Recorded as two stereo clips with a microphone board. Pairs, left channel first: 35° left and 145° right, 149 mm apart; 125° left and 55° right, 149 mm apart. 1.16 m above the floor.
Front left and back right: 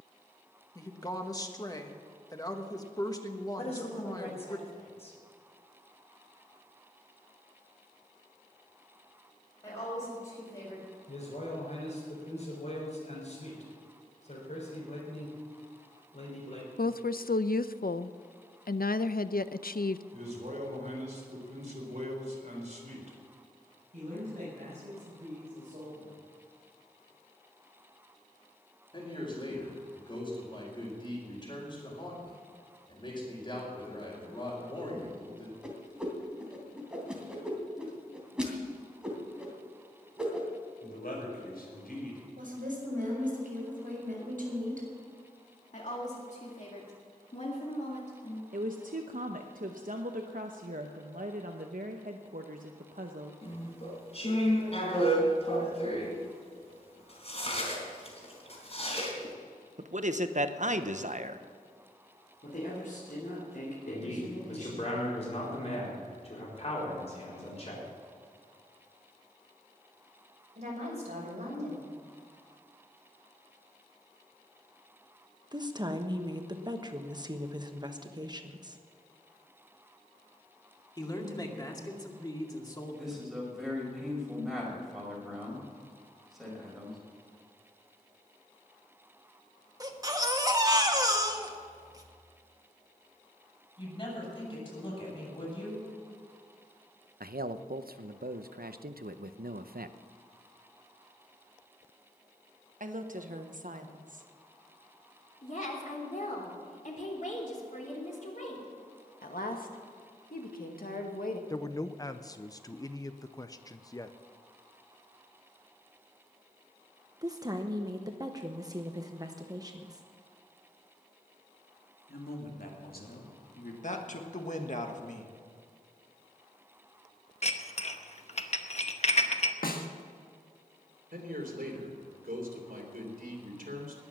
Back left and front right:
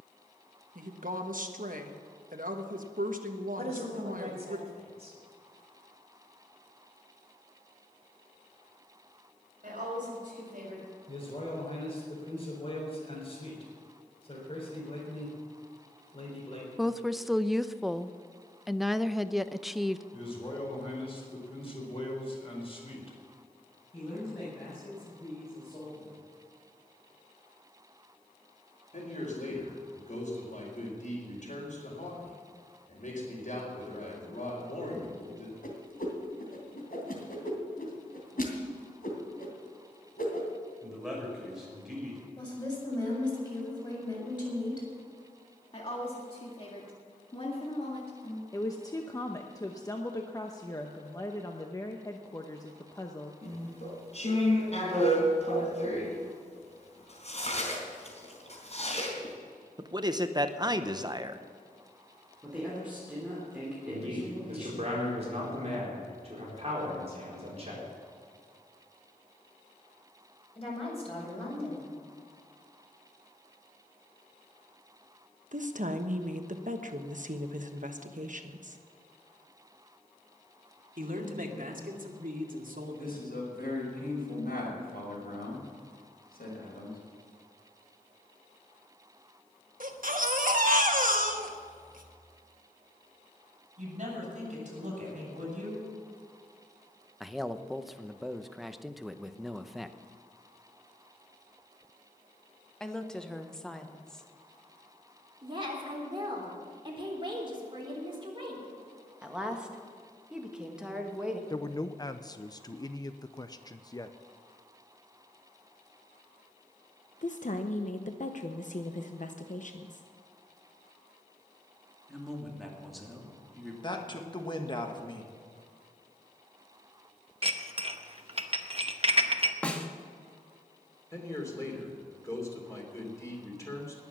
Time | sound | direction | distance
0.8 | a woman speaking | 30° right | 1.4 m
3.6 | a woman speaking | 10° right | 5 m
9.6 | a woman speaking | 20° right | 5.5 m
11.1 | a man speaking | 70° left | 3.5 m
16.8 | a woman speaking | 30° left | 0.5 m
20.1 | a man speaking | 175° left | 4.5 m
23.9 | a man speaking | 175° left | 5.5 m
28.9 | a man speaking | 90° left | 4.5 m
35.6 | a whoosh | 130° left | 2.5 m
40.8 | a man speaking | 30° left | 6 m
42.4 | a woman speaking | 175° right | 7 m
45.7 | a woman speaking | 75° left | 1.9 m
48.5 | a woman speaking | 170° right | 0.8 m
53.4 | chewing | 80° left | 4 m
59.8 | a man speaking | 115° right | 0.8 m
62.4 | a man speaking | 25° left | 3.5 m
63.8 | a man speaking | 10° right | 4.5 m
70.5 | a woman speaking | 175° left | 6.5 m
75.5 | a woman speaking | 85° right | 1.2 m
81.0 | a man speaking | 30° right | 2 m
83.0 | a man speaking | 125° left | 5 m
89.8 | a baby crying | 80° right | 1.4 m
93.8 | a woman speaking | 20° right | 7 m
97.2 | a man speaking | 145° right | 0.7 m
102.8 | a woman speaking | 150° right | 1.2 m
105.4 | a woman speaking | straight ahead | 3.5 m
109.2 | a woman speaking | 30° left | 1.9 m
111.5 | a man speaking | 80° left | 0.6 m
117.2 | a woman speaking | 150° left | 0.9 m
122.1 | a woman speaking | 35° left | 3 m
123.8 | a man speaking | 65° left | 1.5 m
127.4 | dishes clattering | 5° right | 0.8 m
129.6 | a snare drum | 40° left | 1.3 m
131.1 | a man speaking | 165° right | 3 m